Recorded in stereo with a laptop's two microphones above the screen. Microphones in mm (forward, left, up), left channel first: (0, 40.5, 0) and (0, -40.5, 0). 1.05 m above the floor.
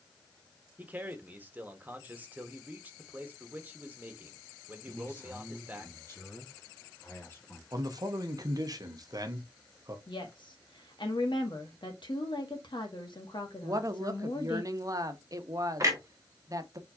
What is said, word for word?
He carried me, still unconscious, till he reached the place for which he was making, when he rolled me off his back. Observed? I asked Mike. On the following conditions, then? Oh. Yes. And remember that two-legged tigers and crocodiles... What a look of yearning love it was that the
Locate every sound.
0.8 s a man speaking: 20° right (ahead or behind), 1.5 m
4.9 s a man speaking: 35° left (ahead or behind), 1.5 m
7.7 s a man speaking: 50° right (ahead or behind), 0.9 m
10.1 s a woman speaking: 75° left (ahead or behind), 1.5 m
13.6 s a woman speaking: 45° right (ahead or behind), 0.9 m
15.8 s a clunk: 40° right (ahead or behind), 1.1 m